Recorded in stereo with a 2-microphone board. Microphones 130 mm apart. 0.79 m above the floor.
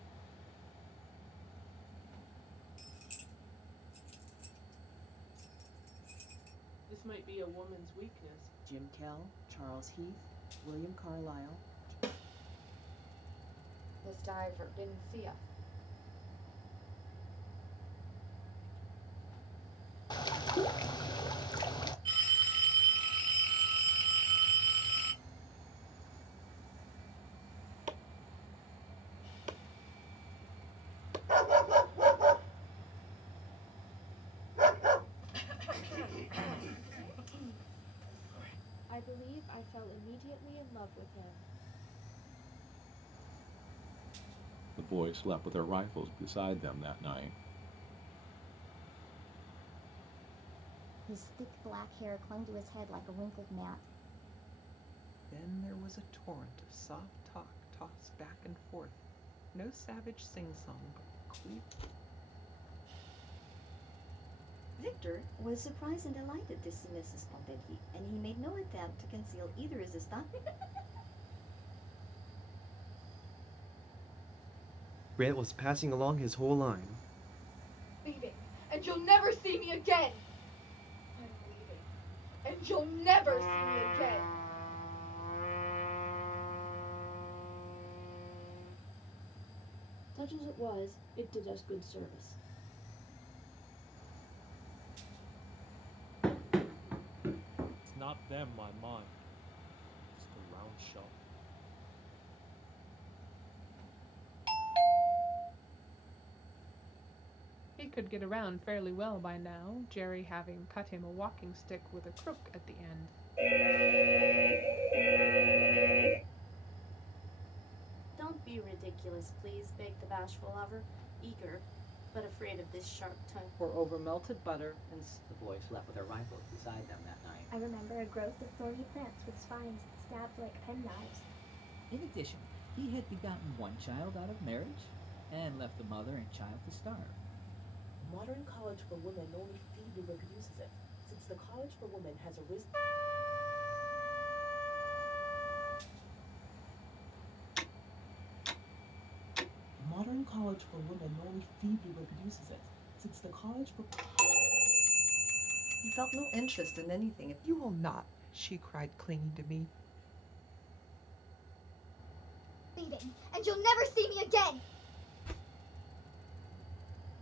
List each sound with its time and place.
2.8 s keys jangling: 80° left, 1.7 m; by 6.6 s 15° left (ahead or behind), 3 m
6.9 s a woman speaking: 40° right (ahead or behind), 2.0 m
8.7 s a woman speaking: 30° right (ahead or behind), 1.1 m
12.0 s a snare drum: 20° right (ahead or behind), 3 m
14.0 s a woman speaking: 35° right (ahead or behind), 2.5 m
20.1 s a bird: 35° left (ahead or behind), 0.7 m
22.1 s a phone ringing: 40° right (ahead or behind), 1.1 m
27.9 s chopping: 80° right, 0.9 m
31.3 s a dog barking: 75° right (ahead or behind), 1.1 m
35.2 s throat clearing: 5° right (ahead or behind), 3 m
38.9 s a woman speaking: 50° left (ahead or behind), 0.9 m
44.8 s a man speaking: 45° right (ahead or behind), 0.6 m
51.1 s a woman speaking: 30° right (ahead or behind), 0.7 m
55.3 s a woman speaking: 10° left (ahead or behind), 0.9 m
61.7 s tearing paper: 50° left (ahead or behind), 0.6 m
64.8 s a woman speaking: 10° left (ahead or behind), 1.9 m
70.3 s a giggle: 15° left (ahead or behind), 1.7 m
75.2 s a man speaking: 10° right (ahead or behind), 0.5 m
78.0 s a shout: 25° left (ahead or behind), 4 m
83.3 s a trumpet: 80° left, 1.6 m
90.2 s a woman speaking: 40° left (ahead or behind), 2 m
96.2 s running footsteps: 5° left (ahead or behind), 0.7 m; by 97.8 s 20° right (ahead or behind), 1.1 m
97.9 s a man speaking: 45° right (ahead or behind), 0.6 m
104.5 s a doorbell: 40° right (ahead or behind), 1.7 m
107.8 s a woman speaking: 5° left (ahead or behind), 0.8 m
113.4 s an alarm: 15° right (ahead or behind), 1.8 m
118.2 s a woman speaking: centre (ahead or behind), 2.5 m
123.6 s a woman speaking: 10° left (ahead or behind), 1.5 m
125.3 s a man speaking: 15° left (ahead or behind), 2.5 m
127.5 s a woman speaking: 20° right (ahead or behind), 1.9 m
131.9 s a man speaking: 45° right (ahead or behind), 0.6 m
138.0 s a woman speaking: 10° left (ahead or behind), 3 m
142.7 s a trumpet: 15° left (ahead or behind), 0.9 m
147.6 s ticking: 5° left (ahead or behind), 0.8 m
149.8 s a woman speaking: 50° right (ahead or behind), 1.3 m
153.9 s a chime: 5° right (ahead or behind), 0.9 m
155.8 s a woman speaking: 5° right (ahead or behind), 1.6 m
157.4 s a woman speaking: 5° right (ahead or behind), 0.6 m
162.8 s a shout: 25° left (ahead or behind), 0.8 m
165.2 s tearing paper: 10° left (ahead or behind), 1.8 m